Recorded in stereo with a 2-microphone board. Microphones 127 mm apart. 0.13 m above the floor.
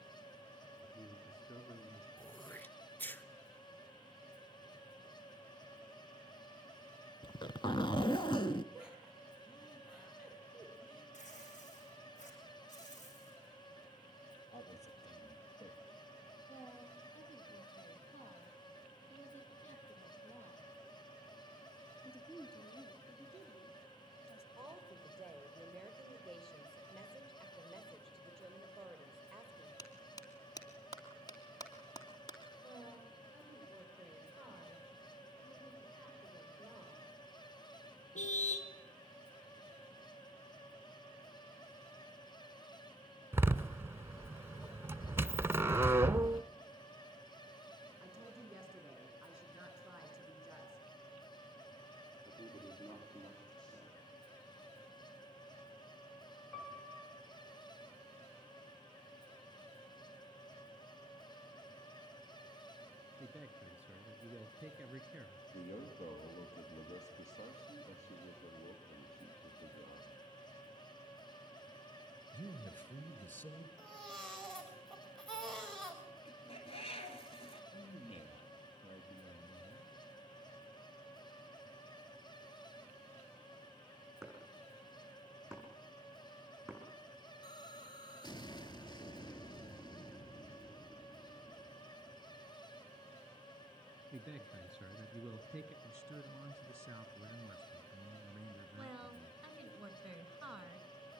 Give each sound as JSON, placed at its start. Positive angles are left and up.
{"t": 0.8, "sound": "a man speaking", "side_deg": 20, "distance_m": 1.7}
{"t": 2.2, "sound": "throat clearing", "side_deg": 15, "distance_m": 1.0}
{"t": 7.2, "sound": "a zipper", "side_deg": 40, "distance_m": 0.7}
{"t": 8.7, "sound": "laughter", "side_deg": -5, "distance_m": 4.5}
{"t": 11.1, "sound": "tearing paper", "side_deg": 70, "distance_m": 6.5}
{"t": 14.5, "sound": "a man speaking", "side_deg": 65, "distance_m": 2.5}
{"t": 16.5, "sound": "a woman speaking", "side_deg": 70, "distance_m": 5.0}
{"t": 22.1, "sound": "a woman speaking", "side_deg": 45, "distance_m": 2.0}
{"t": 24.6, "sound": "a woman speaking", "side_deg": 5, "distance_m": 3.5}
{"t": 29.8, "sound": "a clap", "side_deg": 30, "distance_m": 3.0}
{"t": 32.6, "sound": "a woman speaking", "side_deg": 10, "distance_m": 6.5}
{"t": 38.1, "sound": "a car horn", "side_deg": 70, "distance_m": 2.0}
{"t": 43.3, "sound": "a door slam", "side_deg": -20, "distance_m": 0.7}
{"t": 48.0, "sound": "a woman speaking", "side_deg": -5, "distance_m": 6.5}
{"t": 52.2, "sound": "a man speaking", "side_deg": 35, "distance_m": 7.0}
{"t": 56.5, "sound": "a piano", "side_deg": 0, "distance_m": 3.5}
{"t": 63.2, "sound": "a man speaking", "side_deg": -10, "distance_m": 2.0}
{"t": 65.5, "sound": "a man speaking", "side_deg": 70, "distance_m": 4.5}
{"t": 72.3, "sound": "a man speaking", "side_deg": 15, "distance_m": 2.0}
{"t": 73.8, "sound": "a baby crying", "side_deg": 5, "distance_m": 5.0}
{"t": 76.2, "sound": "a bird", "side_deg": 50, "distance_m": 2.5}
{"t": 77.7, "sound": "a man speaking", "side_deg": 50, "distance_m": 2.5}
{"t": 84.2, "sound": "chopping", "side_deg": -5, "distance_m": 8.0}
{"t": 87.4, "sound": "an explosion", "side_deg": 35, "distance_m": 0.9}
{"t": 94.1, "sound": "a man speaking", "side_deg": -10, "distance_m": 1.6}
{"t": 95.8, "sound": "a man speaking", "side_deg": -20, "distance_m": 1.7}
{"t": 98.8, "sound": "a woman speaking", "side_deg": -5, "distance_m": 1.4}